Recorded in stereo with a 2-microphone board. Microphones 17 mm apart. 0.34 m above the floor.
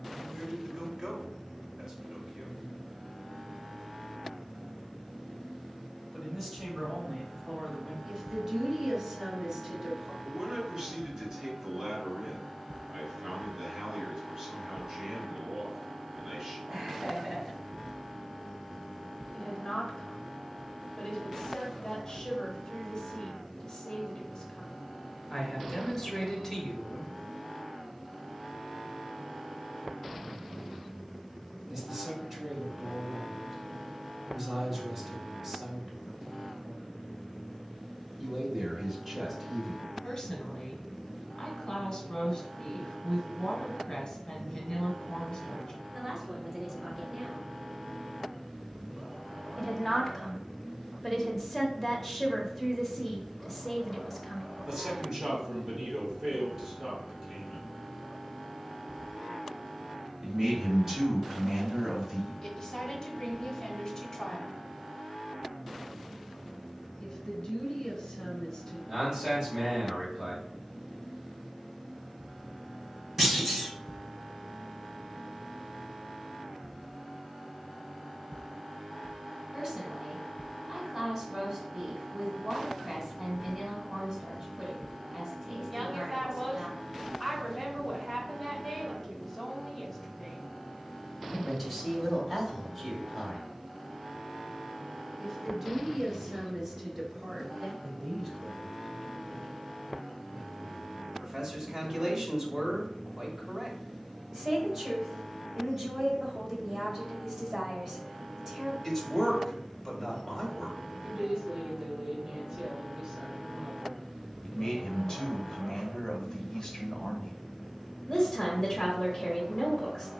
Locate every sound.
0.1 s a man speaking: 35° right (ahead or behind), 1.1 m
6.1 s a man speaking: 5° right (ahead or behind), 1.7 m
8.1 s a woman speaking: 25° right (ahead or behind), 1.9 m
10.2 s a man speaking: 25° right (ahead or behind), 2 m
16.7 s laughter: 35° right (ahead or behind), 1.3 m
19.3 s a woman speaking: 35° left (ahead or behind), 1.0 m
25.3 s a man speaking: 20° left (ahead or behind), 1.0 m
31.7 s a man speaking: 15° right (ahead or behind), 2.0 m
38.2 s a man speaking: 15° right (ahead or behind), 1.2 m
40.0 s a woman speaking: 40° left (ahead or behind), 1.3 m
45.9 s a woman speaking: 10° right (ahead or behind), 1.3 m
49.6 s a woman speaking: 5° left (ahead or behind), 0.9 m
54.7 s a man speaking: 30° right (ahead or behind), 2.0 m
60.2 s a man speaking: 25° right (ahead or behind), 1.9 m
62.4 s a woman speaking: 30° left (ahead or behind), 1.1 m
67.0 s a woman speaking: 40° left (ahead or behind), 1.1 m
68.9 s a man speaking: 30° right (ahead or behind), 1.7 m
73.2 s a clunk: 10° right (ahead or behind), 2 m
79.5 s a woman speaking: 25° right (ahead or behind), 1.5 m
85.7 s a woman speaking: 10° left (ahead or behind), 1.4 m
91.2 s a man speaking: 5° right (ahead or behind), 1.7 m
95.2 s a woman speaking: 20° right (ahead or behind), 1.5 m
97.8 s a man speaking: 5° right (ahead or behind), 0.9 m
101.1 s a man speaking: 35° right (ahead or behind), 1.2 m
104.3 s a woman speaking: 25° right (ahead or behind), 1.9 m
108.8 s a man speaking: 10° left (ahead or behind), 1.2 m
111.0 s a woman speaking: 35° right (ahead or behind), 1.0 m
114.4 s a man speaking: 40° left (ahead or behind), 1.1 m
118.1 s a woman speaking: 15° left (ahead or behind), 1.0 m